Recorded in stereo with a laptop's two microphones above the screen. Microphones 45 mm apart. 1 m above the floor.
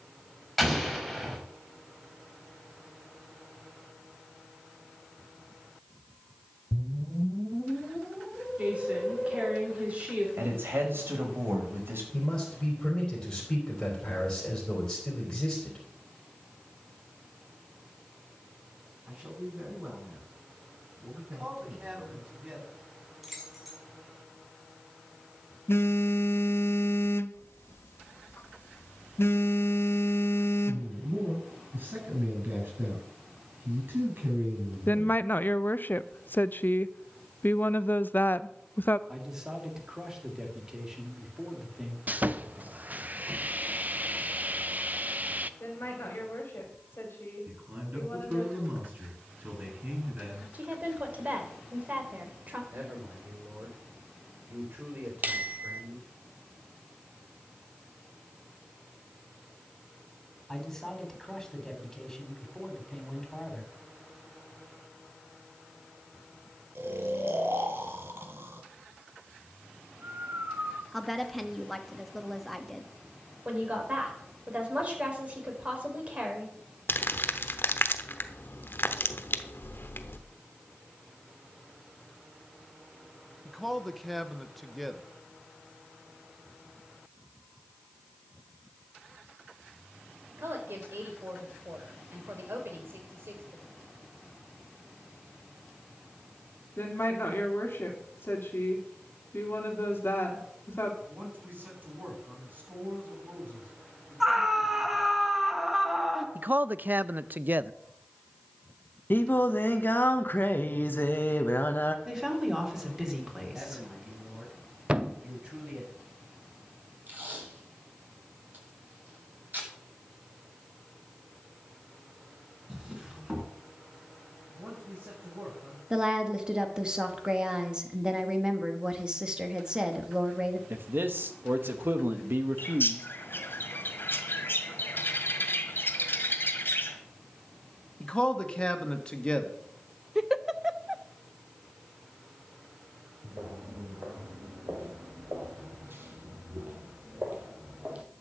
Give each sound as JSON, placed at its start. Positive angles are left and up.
{"t": 0.6, "sound": "an explosion", "side_deg": 0, "distance_m": 5.5}
{"t": 6.7, "sound": "a whoosh", "side_deg": 10, "distance_m": 0.9}
{"t": 8.6, "sound": "a woman speaking", "side_deg": -30, "distance_m": 3.5}
{"t": 10.4, "sound": "a man speaking", "side_deg": -60, "distance_m": 4.5}
{"t": 12.1, "sound": "a man speaking", "side_deg": 15, "distance_m": 3.5}
{"t": 19.1, "sound": "a man speaking", "side_deg": -25, "distance_m": 7.5}
{"t": 21.2, "sound": "a man speaking", "side_deg": -30, "distance_m": 8.0}
{"t": 23.2, "sound": "keys jangling", "side_deg": -5, "distance_m": 6.0}
{"t": 25.7, "sound": "a phone buzzing", "side_deg": 65, "distance_m": 0.5}
{"t": 30.7, "sound": "a man speaking", "side_deg": -50, "distance_m": 7.5}
{"t": 34.9, "sound": "a woman speaking", "side_deg": 50, "distance_m": 0.5}
{"t": 39.1, "sound": "a man speaking", "side_deg": -15, "distance_m": 2.0}
{"t": 42.1, "sound": "sawing", "side_deg": -40, "distance_m": 0.6}
{"t": 45.6, "sound": "a woman speaking", "side_deg": 60, "distance_m": 3.0}
{"t": 47.5, "sound": "a man speaking", "side_deg": -40, "distance_m": 8.5}
{"t": 50.5, "sound": "a woman speaking", "side_deg": -40, "distance_m": 3.5}
{"t": 52.7, "sound": "a man speaking", "side_deg": -55, "distance_m": 3.5}
{"t": 55.2, "sound": "a bell", "side_deg": -40, "distance_m": 1.2}
{"t": 60.5, "sound": "a man speaking", "side_deg": 10, "distance_m": 4.0}
{"t": 66.8, "sound": "snoring", "side_deg": -65, "distance_m": 1.9}
{"t": 70.9, "sound": "a woman speaking", "side_deg": 0, "distance_m": 1.8}
{"t": 73.5, "sound": "a woman speaking", "side_deg": -30, "distance_m": 5.0}
{"t": 76.9, "sound": "crumpling", "side_deg": 55, "distance_m": 0.9}
{"t": 83.5, "sound": "a man speaking", "side_deg": 0, "distance_m": 0.8}
{"t": 90.4, "sound": "a woman speaking", "side_deg": -65, "distance_m": 4.0}
{"t": 96.8, "sound": "a woman speaking", "side_deg": 65, "distance_m": 2.5}
{"t": 101.0, "sound": "a man speaking", "side_deg": -45, "distance_m": 8.5}
{"t": 104.2, "sound": "a scream", "side_deg": -5, "distance_m": 1.6}
{"t": 106.3, "sound": "a man speaking", "side_deg": -45, "distance_m": 0.6}
{"t": 109.1, "sound": "singing", "side_deg": 50, "distance_m": 1.1}
{"t": 112.0, "sound": "a woman speaking", "side_deg": -10, "distance_m": 3.5}
{"t": 113.5, "sound": "a man speaking", "side_deg": -25, "distance_m": 7.0}
{"t": 114.9, "sound": "a thud", "side_deg": -25, "distance_m": 0.6}
{"t": 117.1, "sound": "tape being pulled", "side_deg": -45, "distance_m": 8.5}
{"t": 122.7, "sound": "a drawer", "side_deg": -20, "distance_m": 4.5}
{"t": 124.5, "sound": "a man speaking", "side_deg": -45, "distance_m": 6.0}
{"t": 125.9, "sound": "a woman speaking", "side_deg": -20, "distance_m": 1.4}
{"t": 130.7, "sound": "a man speaking", "side_deg": -55, "distance_m": 1.1}
{"t": 132.6, "sound": "a bird", "side_deg": 55, "distance_m": 1.4}
{"t": 138.0, "sound": "a man speaking", "side_deg": 25, "distance_m": 2.0}
{"t": 140.2, "sound": "a giggle", "side_deg": -10, "distance_m": 0.7}
{"t": 143.2, "sound": "footsteps", "side_deg": -40, "distance_m": 4.0}